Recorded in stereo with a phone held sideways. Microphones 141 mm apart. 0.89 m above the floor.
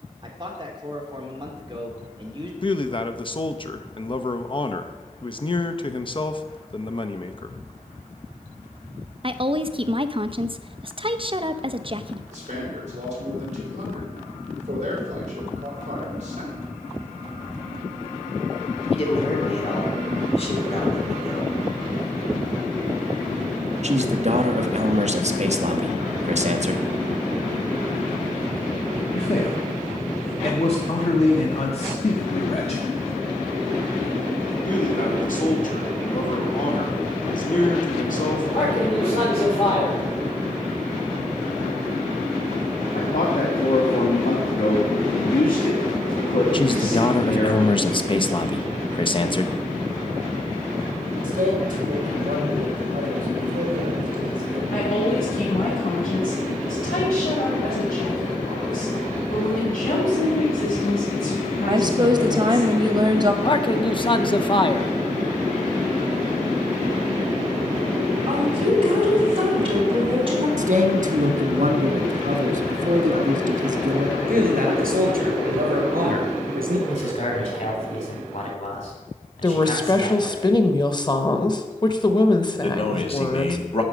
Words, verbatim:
I bought that chloroform a month ago and used clearly that of the soldier and lover of honor, who is nearer to himself than the moneymaker. I always keep my conscience as tight shut up as a jacket. The Spaniards lost more than two hundred before their flagship caught fire and sank. He didn't hurt me at all. She would not let me go. She's the daughter of Elmer's of Space Lobby, Chris answered. You failed, and was utterly and unspeakably wretched. Really, that of the soldier, lover of honor, is nearer to himself. Hearken, you sons of fire! I bought that chloroform a month ago and used it. She's the daughter of Elmer's of Space Lobby, Chris answered. I always keep my conscience as tight shut up as a jackbox. But when it jumps into existence, it's... I suppose the time when you learn to hearken, you sons of fire. Oh, you got a thought over the top. Staying to look and wonder at the others before the priest did his dinner. Really that the soldier, the lover of honor. Sleeping to start his health isn't what it was. There were special spinning wheel songs, which the women sang.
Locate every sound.
0.2 s a man speaking: 30° right (ahead or behind), 2.5 m
2.6 s a man speaking: 35° left (ahead or behind), 0.7 m
9.2 s a woman speaking: 35° right (ahead or behind), 0.7 m
12.3 s a man speaking: 50° right (ahead or behind), 4 m
18.9 s a man speaking: 45° left (ahead or behind), 3 m
23.8 s a man speaking: 50° right (ahead or behind), 1.1 m
29.1 s a man speaking: 45° left (ahead or behind), 1.2 m
34.6 s a man speaking: 70° left (ahead or behind), 2.5 m
38.5 s a man speaking: 55° left (ahead or behind), 3.5 m
42.9 s a man speaking: 80° left, 1.8 m
46.5 s a man speaking: 35° left (ahead or behind), 0.7 m
51.2 s a man speaking: 65° right (ahead or behind), 4.5 m
54.7 s a woman speaking: 85° left, 4.5 m
61.7 s a woman speaking: 30° right (ahead or behind), 0.9 m
63.4 s a man speaking: 35° left (ahead or behind), 0.8 m
68.3 s a woman speaking: 40° right (ahead or behind), 5 m
70.6 s a man speaking: 60° right (ahead or behind), 1.4 m
74.3 s a man speaking: 80° right, 3 m
76.9 s a man speaking: 60° left (ahead or behind), 3.5 m
79.4 s a woman speaking: 30° left (ahead or behind), 1.1 m
82.6 s a man speaking: 45° left (ahead or behind), 1.6 m